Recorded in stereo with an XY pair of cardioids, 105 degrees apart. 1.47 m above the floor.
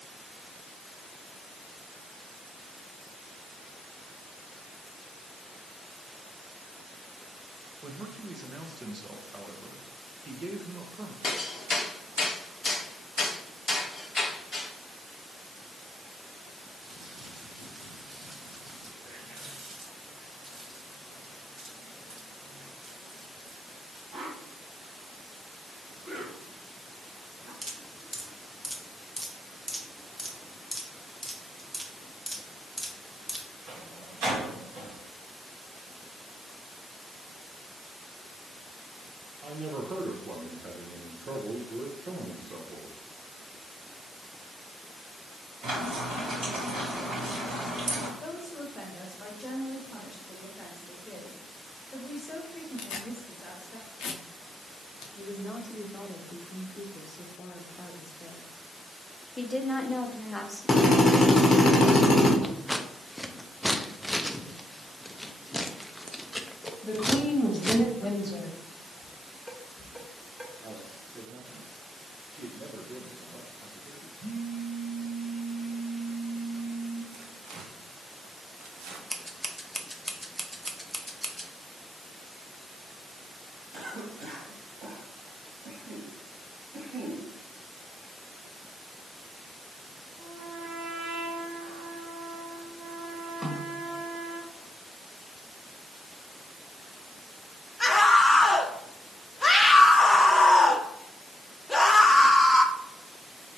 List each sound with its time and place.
7.8 s a man speaking: 30° right, 0.8 m
11.2 s hammering: 40° left, 0.7 m
16.8 s crumpling: 40° right, 1.6 m
19.0 s a running tap: 60° right, 2 m
24.1 s a whoosh: 50° right, 1.1 m
27.6 s dripping: 10° right, 1.0 m
33.7 s a door slam: 65° right, 1.3 m
39.4 s a man speaking: 45° right, 0.9 m
45.6 s frying: 60° right, 2 m
48.2 s a woman speaking: 20° left, 1.2 m
52.8 s tearing paper: 65° left, 0.5 m
55.2 s a woman speaking: 30° left, 0.8 m
59.4 s a woman speaking: 10° left, 0.7 m
60.7 s a drill: 30° left, 0.9 m
62.4 s scissors: 10° left, 0.5 m
66.8 s a woman speaking: 25° left, 1.2 m
69.0 s dishes clattering: straight ahead, 1.4 m
70.6 s a man speaking: 50° right, 0.9 m
74.2 s a phone buzzing: 40° right, 1.7 m
77.1 s tearing paper: 70° right, 0.6 m
79.1 s scissors: 10° right, 0.6 m
83.7 s a cough: 70° right, 2.5 m
90.2 s a trumpet: 55° right, 1.1 m
93.4 s a snare drum: 25° left, 1.2 m
97.8 s a scream: 15° left, 0.7 m